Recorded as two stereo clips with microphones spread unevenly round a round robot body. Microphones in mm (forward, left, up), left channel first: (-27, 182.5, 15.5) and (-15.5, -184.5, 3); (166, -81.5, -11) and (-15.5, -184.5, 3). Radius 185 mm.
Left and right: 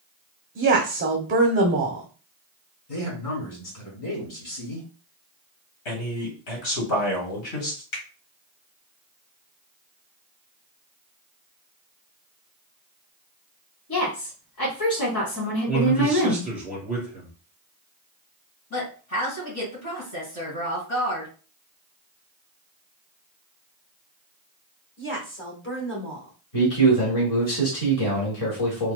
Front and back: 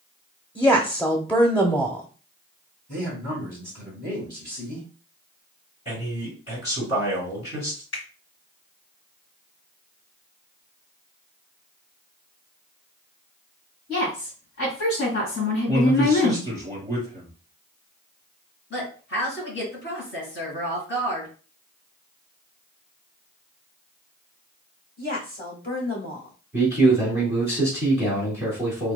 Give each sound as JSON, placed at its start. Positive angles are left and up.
{"t": 0.6, "sound": "a woman speaking", "azimuth_deg": -40, "distance_m": 1.0}
{"t": 2.9, "sound": "a man speaking", "azimuth_deg": 105, "distance_m": 2.0}
{"t": 5.8, "sound": "a man speaking", "azimuth_deg": 90, "distance_m": 2.0}
{"t": 7.9, "sound": "a finger snap", "azimuth_deg": 80, "distance_m": 2.5}
{"t": 13.9, "sound": "a woman speaking", "azimuth_deg": 50, "distance_m": 2.0}
{"t": 15.7, "sound": "a man speaking", "azimuth_deg": -165, "distance_m": 1.6}
{"t": 18.7, "sound": "a woman speaking", "azimuth_deg": 45, "distance_m": 2.0}
{"t": 25.0, "sound": "a woman speaking", "azimuth_deg": 45, "distance_m": 1.6}
{"t": 26.5, "sound": "a man speaking", "azimuth_deg": 90, "distance_m": 1.6}